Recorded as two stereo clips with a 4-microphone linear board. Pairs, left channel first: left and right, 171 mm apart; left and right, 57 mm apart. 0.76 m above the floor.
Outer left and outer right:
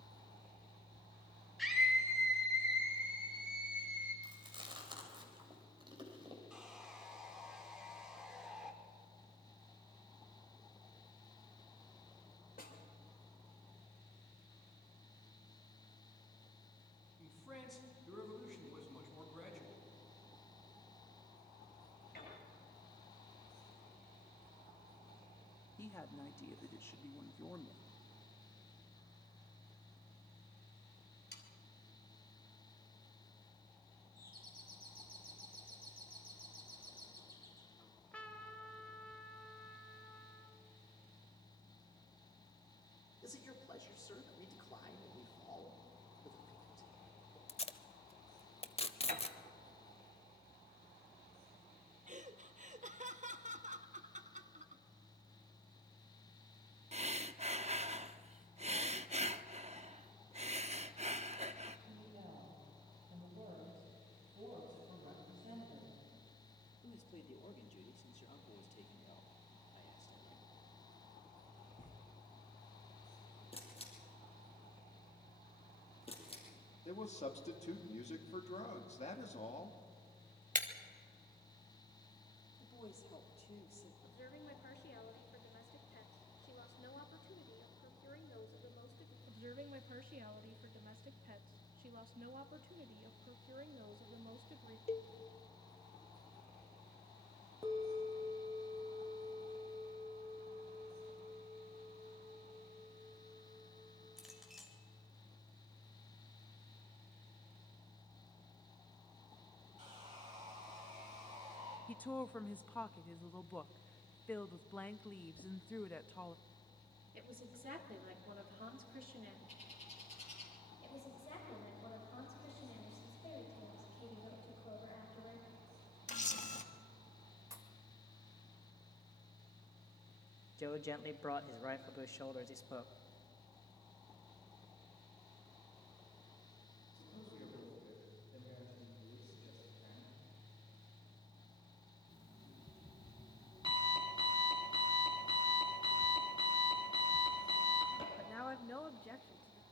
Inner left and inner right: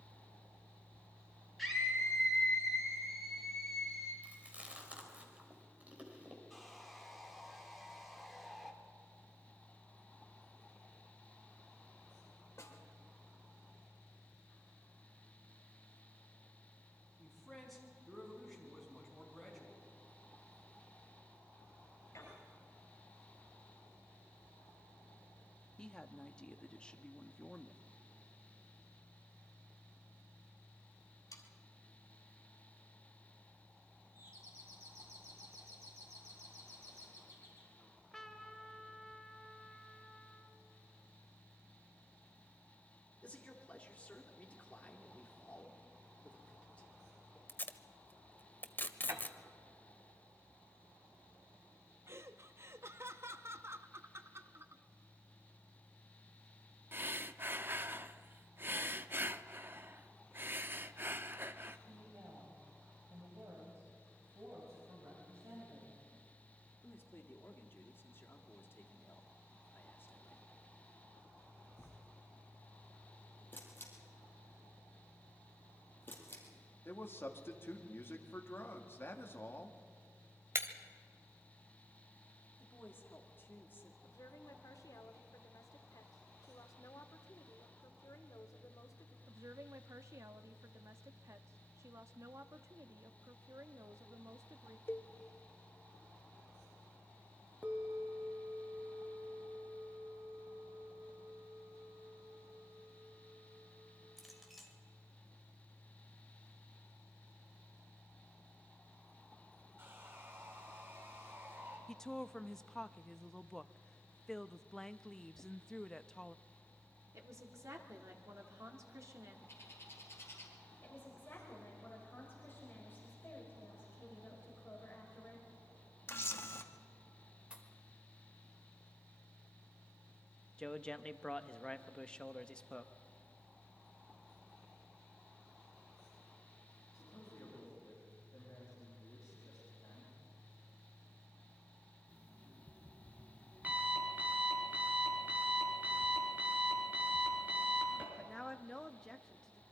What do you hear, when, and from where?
1.6 s a scream: centre (ahead or behind), 8.5 m; by 4.1 s 10° right (ahead or behind), 9 m
4.2 s chewing: 25° right (ahead or behind), 3.5 m
6.5 s sawing: 5° right (ahead or behind), 2.5 m
12.6 s a snare drum: 55° left (ahead or behind), 3.5 m
17.2 s a man speaking: centre (ahead or behind), 6 m
22.1 s a piano: 65° left (ahead or behind), 9 m
25.8 s a woman speaking: 15° left (ahead or behind), 0.9 m
31.3 s sawing: 80° left, 3 m
34.1 s a doorbell: 60° right (ahead or behind), 6 m
37.8 s a trumpet: 5° left (ahead or behind), 1.3 m
43.2 s a man speaking: 20° left (ahead or behind), 2.5 m
47.5 s tape being pulled: 35° left (ahead or behind), 0.9 m
49.1 s a piano: 60° right (ahead or behind), 1.5 m
52.1 s laughter: 45° right (ahead or behind), 0.8 m
56.9 s breathing: 40° right (ahead or behind), 0.6 m
61.9 s a woman speaking: 50° right (ahead or behind), 4.5 m
66.8 s a man speaking: 40° left (ahead or behind), 1.9 m
71.8 s writing: 50° left (ahead or behind), 2 m
73.5 s a camera shutter: 35° left (ahead or behind), 4.5 m
76.8 s a man speaking: 40° left (ahead or behind), 1.6 m
80.5 s breaking glass: 50° right (ahead or behind), 1.3 m
82.6 s a woman speaking: 35° left (ahead or behind), 2 m
84.0 s a woman speaking: 75° left (ahead or behind), 1.8 m
89.3 s a woman speaking: 55° right (ahead or behind), 1.0 m
94.9 s a cowbell: 40° left (ahead or behind), 0.7 m
97.6 s a bell: 25° right (ahead or behind), 0.9 m
104.2 s a clink: centre (ahead or behind), 2.5 m
109.8 s sawing: 45° right (ahead or behind), 5.5 m
111.9 s a woman speaking: 10° left (ahead or behind), 0.5 m
115.3 s knocking: 40° left (ahead or behind), 1.2 m
117.1 s a woman speaking: 55° right (ahead or behind), 2 m
119.5 s a bird: 40° left (ahead or behind), 4 m
120.8 s a woman speaking: 40° left (ahead or behind), 4 m
126.1 s a camera shutter: 45° left (ahead or behind), 1.3 m
127.5 s a pop: 20° right (ahead or behind), 1.6 m
130.6 s a man speaking: 15° left (ahead or behind), 0.7 m
136.9 s a man speaking: 60° left (ahead or behind), 5.5 m
142.1 s an alarm clock: 25° right (ahead or behind), 4.5 m
148.2 s a woman speaking: 10° left (ahead or behind), 0.8 m